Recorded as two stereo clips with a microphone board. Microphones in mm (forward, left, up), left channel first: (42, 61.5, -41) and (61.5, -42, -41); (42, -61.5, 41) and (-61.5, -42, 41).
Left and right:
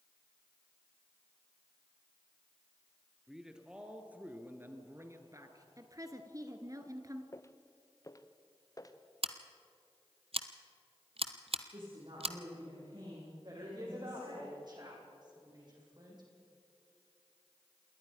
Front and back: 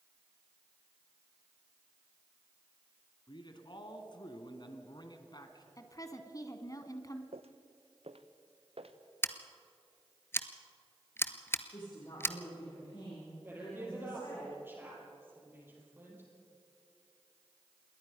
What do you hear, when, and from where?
3.3 s a man speaking: 5° left, 2 m; by 5.7 s 40° right, 2 m
5.8 s a woman speaking: 45° right, 1.7 m
7.3 s footsteps: 160° left, 0.7 m; by 9.0 s 155° left, 1.8 m
9.2 s scissors: 80° right, 0.9 m
11.7 s a woman speaking: 50° right, 8 m
13.4 s a woman speaking: 120° right, 6.5 m